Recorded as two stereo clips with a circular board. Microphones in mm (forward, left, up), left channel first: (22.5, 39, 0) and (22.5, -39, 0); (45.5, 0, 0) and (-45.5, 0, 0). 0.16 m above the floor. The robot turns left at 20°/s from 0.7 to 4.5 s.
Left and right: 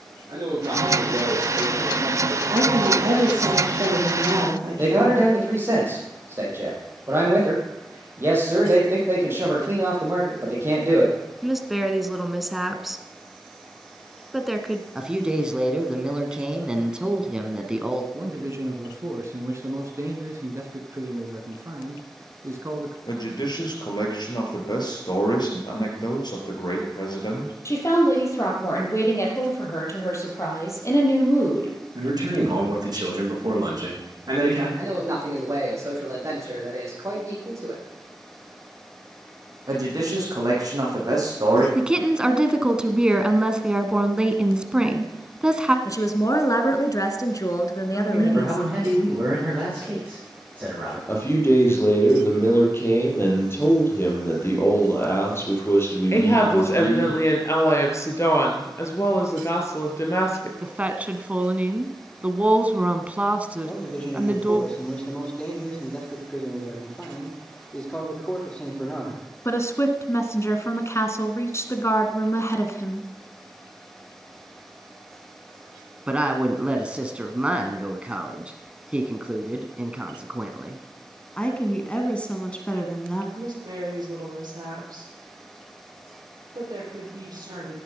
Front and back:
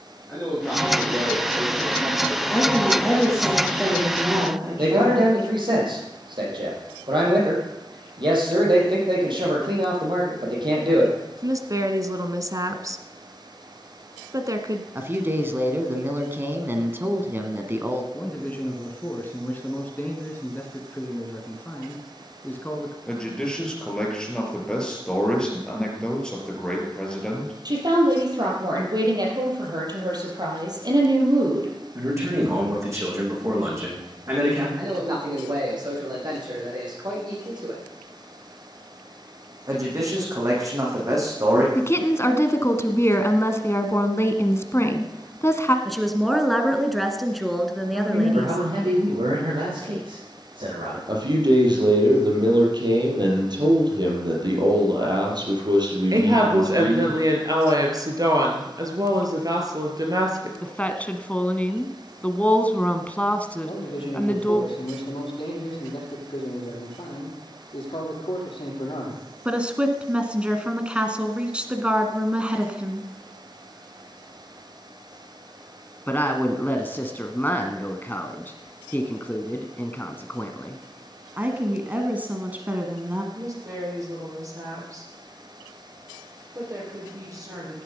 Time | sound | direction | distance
0.3 | a man speaking | 85° right | 7.5 m
2.5 | a woman speaking | 75° right | 4.5 m
4.8 | a man speaking | 150° right | 6 m
11.4 | a woman speaking | 175° right | 1.4 m
14.9 | a man speaking | 155° right | 1.5 m
18.1 | a man speaking | 60° right | 2 m
23.1 | a man speaking | 80° left | 4 m
27.6 | a woman speaking | 140° left | 4.5 m
31.9 | a man speaking | 125° right | 8 m
34.8 | a man speaking | 140° right | 7 m
39.7 | a man speaking | 130° right | 6.5 m
41.8 | a woman speaking | 20° right | 1.4 m
45.9 | a woman speaking | 90° left | 1.4 m
47.9 | a man speaking | 160° right | 9.5 m
51.1 | a man speaking | 145° left | 5 m
56.1 | a woman speaking | 140° left | 3 m
60.6 | a woman speaking | 50° right | 1.1 m
63.6 | a man speaking | 15° left | 6 m
69.5 | a woman speaking | 110° left | 1.6 m
76.1 | a woman speaking | 35° right | 1.2 m
81.4 | a woman speaking | 140° left | 1.2 m
83.3 | a woman speaking | 125° right | 7 m